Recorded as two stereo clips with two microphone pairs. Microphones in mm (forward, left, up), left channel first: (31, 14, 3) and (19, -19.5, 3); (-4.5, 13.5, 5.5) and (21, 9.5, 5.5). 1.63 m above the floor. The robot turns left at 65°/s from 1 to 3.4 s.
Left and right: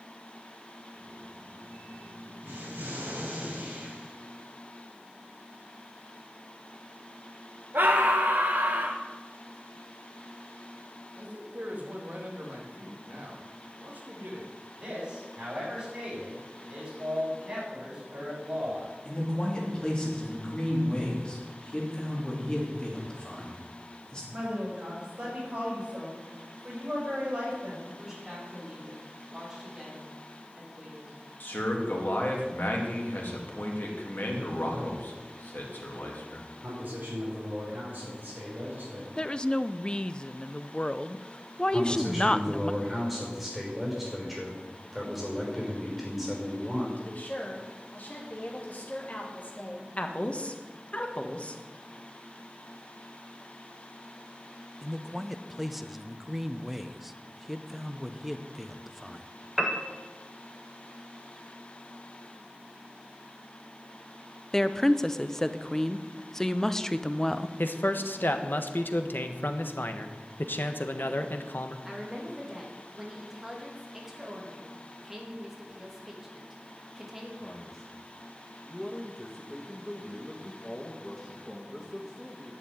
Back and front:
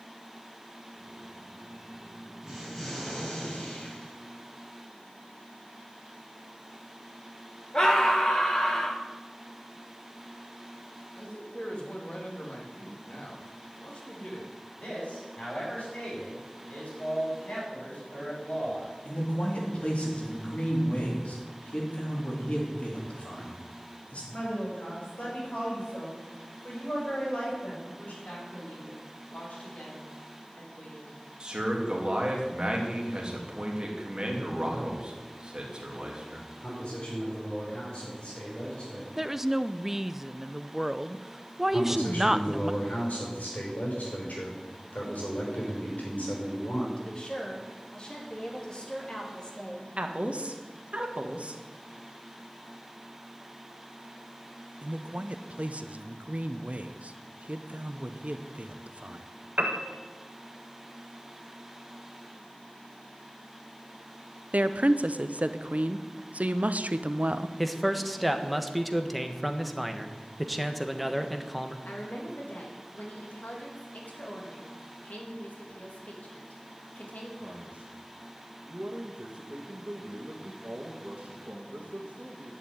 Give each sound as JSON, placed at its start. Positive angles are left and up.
{"t": 2.4, "sound": "an explosion", "azimuth_deg": -85, "distance_m": 7.0}
{"t": 7.7, "sound": "a scream", "azimuth_deg": -130, "distance_m": 1.3}
{"t": 11.2, "sound": "a man speaking", "azimuth_deg": -150, "distance_m": 3.0}
{"t": 14.8, "sound": "a man speaking", "azimuth_deg": -175, "distance_m": 8.0}
{"t": 19.1, "sound": "a man speaking", "azimuth_deg": 135, "distance_m": 4.0}
{"t": 24.3, "sound": "a woman speaking", "azimuth_deg": -170, "distance_m": 8.0}
{"t": 27.9, "sound": "a woman speaking", "azimuth_deg": 180, "distance_m": 6.5}
{"t": 31.4, "sound": "a man speaking", "azimuth_deg": 45, "distance_m": 3.0}
{"t": 36.6, "sound": "a man speaking", "azimuth_deg": -145, "distance_m": 5.0}
{"t": 39.2, "sound": "a woman speaking", "azimuth_deg": 45, "distance_m": 0.5}
{"t": 41.7, "sound": "a man speaking", "azimuth_deg": 165, "distance_m": 5.5}
{"t": 47.0, "sound": "a woman speaking", "azimuth_deg": 115, "distance_m": 3.5}
{"t": 50.0, "sound": "a woman speaking", "azimuth_deg": 20, "distance_m": 1.6}
{"t": 54.8, "sound": "a man speaking", "azimuth_deg": -20, "distance_m": 0.9}
{"t": 59.6, "sound": "a piano", "azimuth_deg": -20, "distance_m": 1.6}
{"t": 64.5, "sound": "a woman speaking", "azimuth_deg": -5, "distance_m": 0.8}
{"t": 67.6, "sound": "a man speaking", "azimuth_deg": 80, "distance_m": 1.2}
{"t": 71.8, "sound": "a woman speaking", "azimuth_deg": 170, "distance_m": 3.0}
{"t": 77.4, "sound": "a man speaking", "azimuth_deg": -5, "distance_m": 1.9}